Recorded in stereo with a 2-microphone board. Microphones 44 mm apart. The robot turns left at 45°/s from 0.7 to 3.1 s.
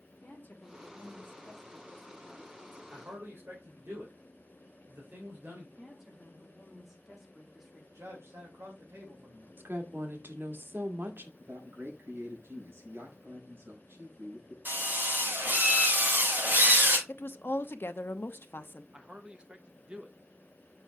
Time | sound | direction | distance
0.2 | a woman speaking | 135° left | 2.5 m
2.9 | a man speaking | 45° right (ahead or behind) | 2.5 m
5.8 | a woman speaking | 5° right (ahead or behind) | 2 m
7.9 | a man speaking | 70° right (ahead or behind) | 4 m
9.6 | a woman speaking | 55° right (ahead or behind) | 1.7 m
11.4 | a man speaking | 65° right (ahead or behind) | 4.5 m
14.7 | a drill | 45° right (ahead or behind) | 5 m
17.1 | a woman speaking | 55° left (ahead or behind) | 0.8 m
18.9 | a man speaking | 25° right (ahead or behind) | 1.1 m